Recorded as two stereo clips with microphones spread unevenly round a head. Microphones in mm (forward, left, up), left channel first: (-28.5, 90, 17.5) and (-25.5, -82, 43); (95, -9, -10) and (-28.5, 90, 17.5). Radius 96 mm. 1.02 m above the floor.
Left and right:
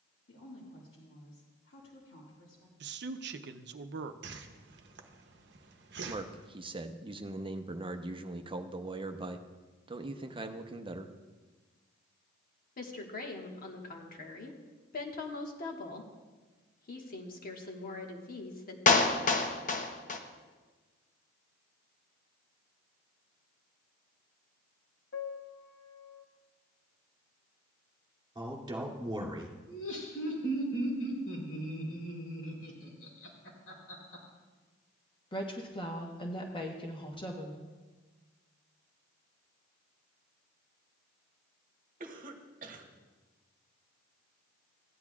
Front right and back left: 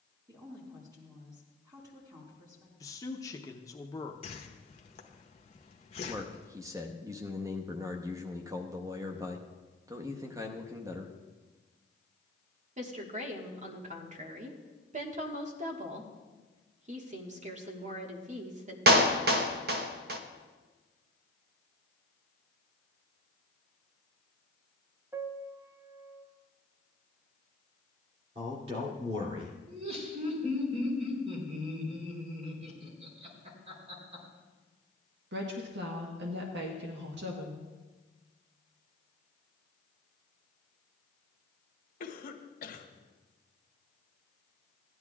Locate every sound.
0.3 s a woman speaking: 75° left, 2.0 m
2.8 s a man speaking: 105° right, 0.6 m
4.2 s a whoosh: 80° right, 0.8 m
6.0 s a man speaking: 145° right, 0.7 m
12.8 s a woman speaking: 100° left, 1.4 m
18.9 s a clap: 120° left, 0.9 m
25.1 s a piano: 65° left, 0.9 m
28.4 s a man speaking: 155° right, 2.5 m
29.7 s laughter: 90° left, 3.5 m
35.3 s a woman speaking: 145° left, 1.1 m
42.0 s a cough: 45° right, 1.2 m